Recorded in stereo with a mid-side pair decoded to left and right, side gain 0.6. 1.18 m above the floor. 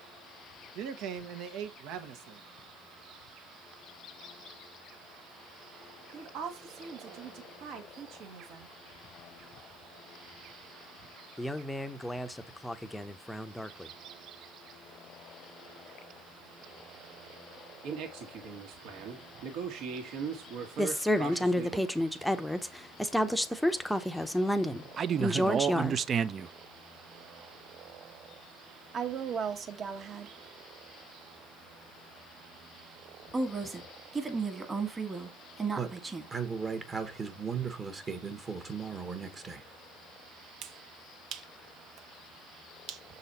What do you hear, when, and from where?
0.8 s a man speaking: 70° right, 1.0 m
6.1 s a woman speaking: 70° right, 1.8 m
11.4 s a man speaking: 10° left, 0.7 m
17.8 s a man speaking: 65° right, 1.4 m
20.8 s a woman speaking: 5° left, 0.7 m
25.0 s a man speaking: 35° right, 0.5 m
28.9 s a woman speaking: 40° right, 1.2 m
33.3 s a woman speaking: 20° right, 1.6 m
35.8 s a man speaking: 25° right, 1.1 m
40.6 s a finger snap: 65° right, 0.7 m